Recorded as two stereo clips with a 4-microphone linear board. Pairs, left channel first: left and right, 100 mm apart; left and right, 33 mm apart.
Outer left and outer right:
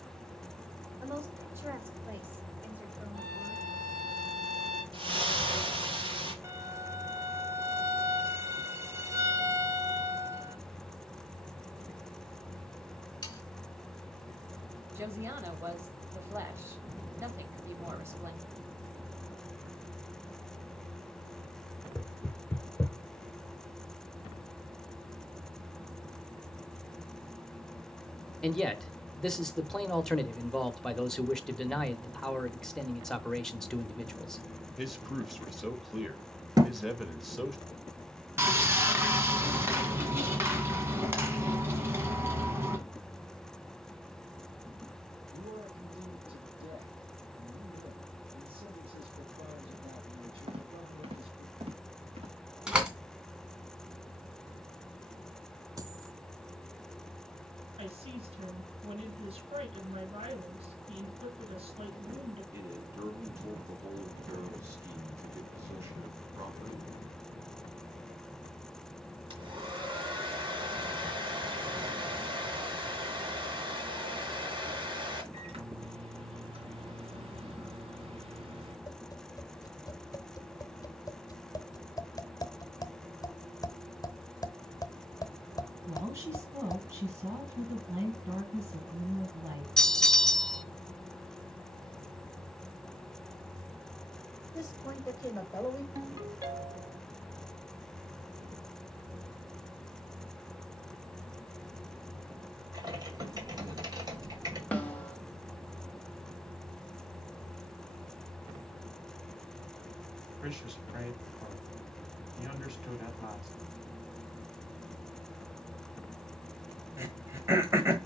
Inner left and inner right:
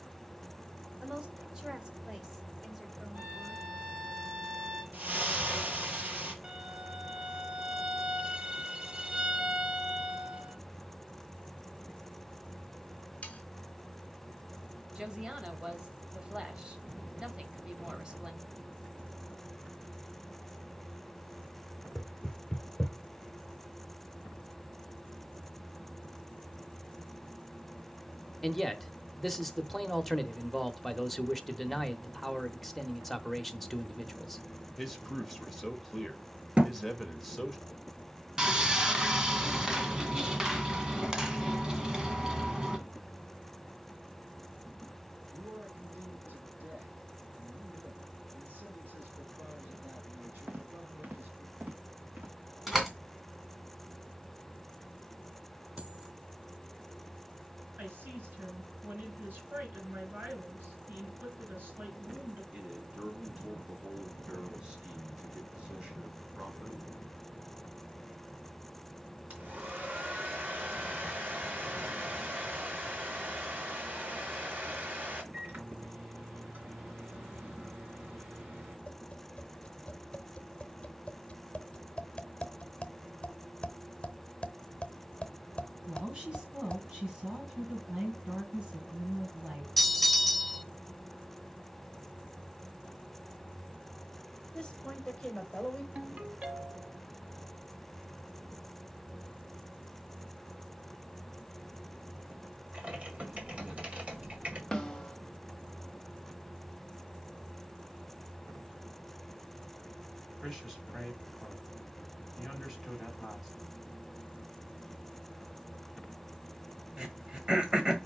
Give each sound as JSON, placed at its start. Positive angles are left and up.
{"t": 1.0, "sound": "a woman speaking", "side_deg": -25, "distance_m": 1.4}
{"t": 3.1, "sound": "a violin", "side_deg": -70, "distance_m": 4.0}
{"t": 4.9, "sound": "a splash", "side_deg": -55, "distance_m": 3.0}
{"t": 6.4, "sound": "a violin", "side_deg": -30, "distance_m": 0.6}
{"t": 13.2, "sound": "sawing", "side_deg": 40, "distance_m": 1.8}
{"t": 14.9, "sound": "a woman speaking", "side_deg": -25, "distance_m": 1.6}
{"t": 21.9, "sound": "knocking", "side_deg": 15, "distance_m": 0.8}
{"t": 28.4, "sound": "a man speaking", "side_deg": 5, "distance_m": 0.9}
{"t": 34.8, "sound": "a man speaking", "side_deg": 0, "distance_m": 1.3}
{"t": 36.6, "sound": "a thud", "side_deg": -40, "distance_m": 1.0}
{"t": 38.4, "sound": "sawing", "side_deg": -25, "distance_m": 1.4}
{"t": 45.3, "sound": "a man speaking", "side_deg": -70, "distance_m": 3.5}
{"t": 50.5, "sound": "footsteps", "side_deg": -70, "distance_m": 1.5}
{"t": 52.7, "sound": "a door slam", "side_deg": -10, "distance_m": 2.5}
{"t": 55.8, "sound": "a dropped coin", "side_deg": -40, "distance_m": 0.9}
{"t": 57.8, "sound": "a woman speaking", "side_deg": -80, "distance_m": 4.0}
{"t": 62.5, "sound": "a man speaking", "side_deg": -30, "distance_m": 3.5}
{"t": 69.3, "sound": "a hair dryer", "side_deg": -55, "distance_m": 2.5}
{"t": 75.3, "sound": "a microwave", "side_deg": -75, "distance_m": 2.5}
{"t": 78.9, "sound": "tapping", "side_deg": 35, "distance_m": 0.8}
{"t": 85.9, "sound": "a woman speaking", "side_deg": -30, "distance_m": 2.0}
{"t": 89.8, "sound": "a bell", "side_deg": 5, "distance_m": 0.7}
{"t": 94.5, "sound": "a woman speaking", "side_deg": 15, "distance_m": 1.1}
{"t": 96.0, "sound": "a ringtone", "side_deg": -40, "distance_m": 1.1}
{"t": 102.7, "sound": "typing on a keyboard", "side_deg": -45, "distance_m": 2.0}
{"t": 104.7, "sound": "a snare drum", "side_deg": 15, "distance_m": 1.6}
{"t": 110.4, "sound": "a man speaking", "side_deg": -5, "distance_m": 2.5}
{"t": 117.0, "sound": "throat clearing", "side_deg": -25, "distance_m": 1.7}